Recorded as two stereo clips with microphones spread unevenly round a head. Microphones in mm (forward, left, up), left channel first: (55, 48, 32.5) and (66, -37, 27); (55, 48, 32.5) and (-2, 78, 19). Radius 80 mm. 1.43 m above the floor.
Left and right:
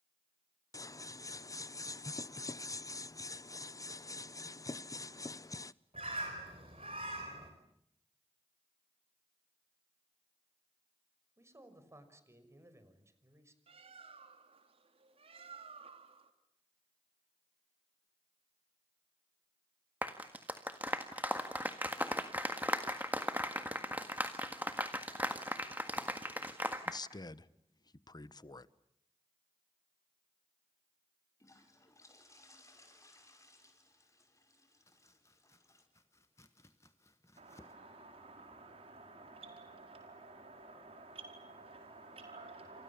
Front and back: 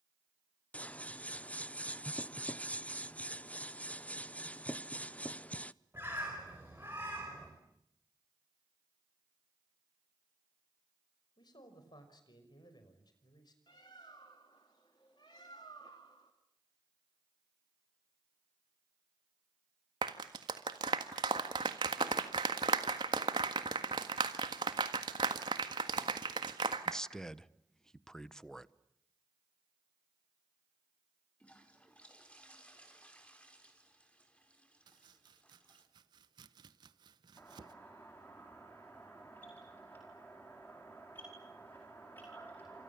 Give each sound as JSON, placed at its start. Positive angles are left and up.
{"t": 0.7, "sound": "scissors", "azimuth_deg": 45, "distance_m": 0.8}
{"t": 5.9, "sound": "a bird", "azimuth_deg": -130, "distance_m": 5.0}
{"t": 11.4, "sound": "a man speaking", "azimuth_deg": -25, "distance_m": 6.0}
{"t": 13.7, "sound": "a bird", "azimuth_deg": -80, "distance_m": 2.5}
{"t": 20.0, "sound": "a clap", "azimuth_deg": -165, "distance_m": 1.5}
{"t": 26.9, "sound": "a man speaking", "azimuth_deg": 55, "distance_m": 1.3}
{"t": 31.4, "sound": "a toilet flushing", "azimuth_deg": 45, "distance_m": 5.5}
{"t": 34.9, "sound": "chopping", "azimuth_deg": 170, "distance_m": 1.0}
{"t": 37.4, "sound": "a doorbell", "azimuth_deg": -100, "distance_m": 5.0}